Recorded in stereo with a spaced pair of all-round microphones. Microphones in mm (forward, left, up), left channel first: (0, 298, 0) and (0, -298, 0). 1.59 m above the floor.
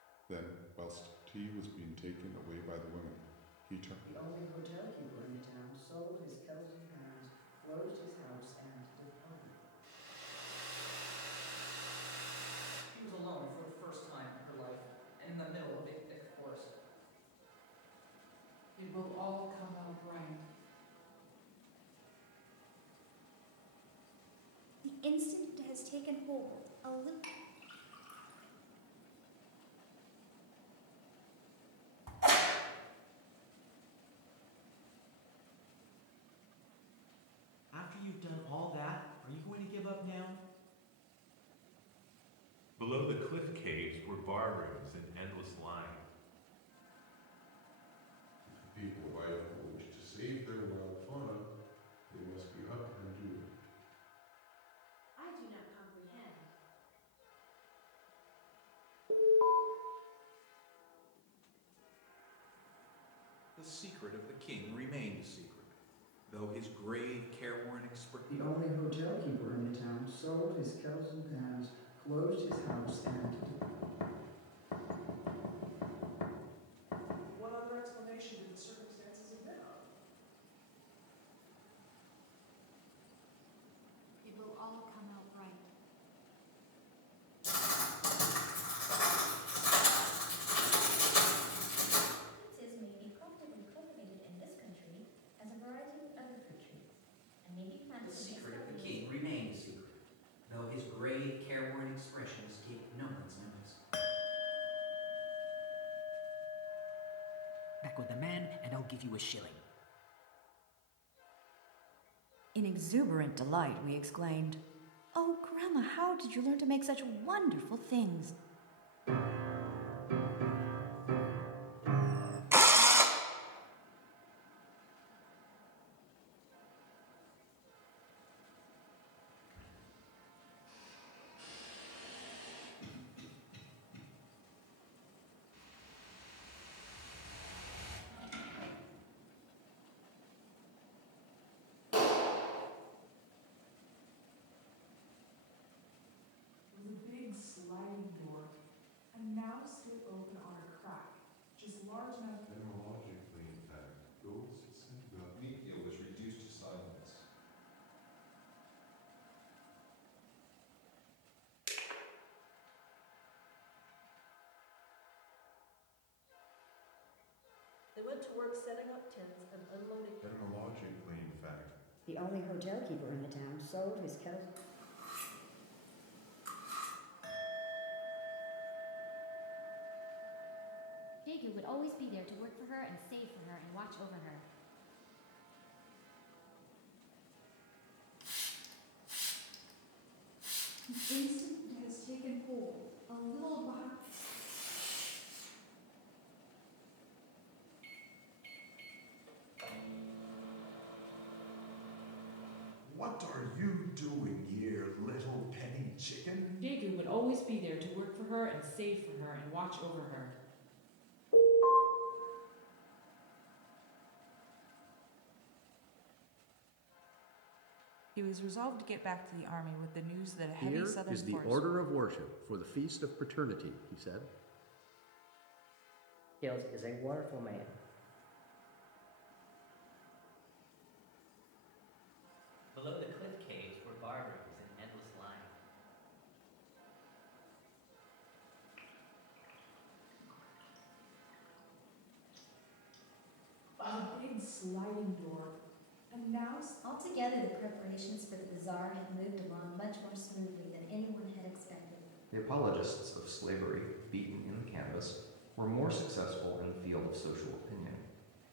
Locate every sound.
0.3 s a man speaking: 10° right (ahead or behind), 1.3 m
4.0 s a woman speaking: 75° right (ahead or behind), 2.5 m
9.8 s a hair dryer: 60° right (ahead or behind), 1.3 m
12.9 s a man speaking: 35° left (ahead or behind), 4 m
18.8 s a woman speaking: 75° right (ahead or behind), 3 m
24.8 s a woman speaking: 60° right (ahead or behind), 1.1 m
27.2 s a clink: 60° left (ahead or behind), 2 m
32.1 s a crack: 30° right (ahead or behind), 1.2 m
37.7 s a man speaking: 30° left (ahead or behind), 1.0 m
42.8 s a man speaking: 35° right (ahead or behind), 1.5 m
48.5 s a man speaking: 40° right (ahead or behind), 5.5 m
55.2 s a woman speaking: 25° left (ahead or behind), 4.5 m
59.1 s an alarm: 30° right (ahead or behind), 1.4 m
63.6 s a man speaking: centre (ahead or behind), 2.0 m
68.3 s a woman speaking: 25° left (ahead or behind), 3 m
72.5 s knocking: 80° left, 1.2 m
77.3 s a woman speaking: 80° right, 2.5 m
84.2 s a woman speaking: 25° right (ahead or behind), 1.3 m
87.4 s writing: 75° left (ahead or behind), 1.6 m
92.4 s a woman speaking: 60° right (ahead or behind), 3.5 m
98.0 s a man speaking: 35° right (ahead or behind), 5.5 m
103.9 s a bell: 65° left (ahead or behind), 0.6 m
107.8 s a man speaking: 35° left (ahead or behind), 0.5 m
112.5 s a woman speaking: 45° right (ahead or behind), 0.6 m
119.1 s a piano: 85° right, 0.7 m
122.5 s a drill: 5° right (ahead or behind), 0.5 m
129.5 s a squeak: 25° left (ahead or behind), 4 m
132.8 s a cough: 60° left (ahead or behind), 3 m
135.5 s a whoosh: 25° left (ahead or behind), 1.6 m
138.1 s a drawer: 50° right (ahead or behind), 1.3 m
141.9 s a clap: 25° left (ahead or behind), 1.7 m
146.7 s a woman speaking: 25° right (ahead or behind), 3.5 m
152.5 s a man speaking: 15° left (ahead or behind), 3.5 m
155.3 s a man speaking: 40° left (ahead or behind), 3 m
161.7 s crushing: 50° right (ahead or behind), 1.5 m
168.0 s a woman speaking: 70° left (ahead or behind), 1.4 m
170.2 s a man speaking: 80° left, 1.5 m
172.1 s a woman speaking: 10° left (ahead or behind), 1.2 m
174.6 s cutlery clinking: 50° right (ahead or behind), 2 m
177.2 s a bell: 40° left (ahead or behind), 2.5 m
181.3 s a woman speaking: 45° left (ahead or behind), 0.6 m
188.2 s a hiss: 35° left (ahead or behind), 1.4 m
190.9 s a woman speaking: 5° right (ahead or behind), 3 m
194.0 s tearing paper: 10° left (ahead or behind), 4.5 m
197.8 s a microwave: 75° right (ahead or behind), 1.8 m
202.8 s a man speaking: 75° right (ahead or behind), 1.9 m
206.6 s a woman speaking: 10° right (ahead or behind), 2.0 m
211.3 s an alarm: 35° left (ahead or behind), 3 m
218.2 s a woman speaking: 45° right (ahead or behind), 0.6 m
220.6 s a man speaking: 25° right (ahead or behind), 0.5 m
226.4 s a man speaking: 5° right (ahead or behind), 1.2 m
232.7 s a man speaking: 65° right (ahead or behind), 1.9 m
238.8 s a gasp: 60° left (ahead or behind), 2 m
243.8 s a woman speaking: 10° left (ahead or behind), 5.5 m
246.8 s a woman speaking: 55° left (ahead or behind), 2.5 m
252.3 s a man speaking: 40° right (ahead or behind), 1.1 m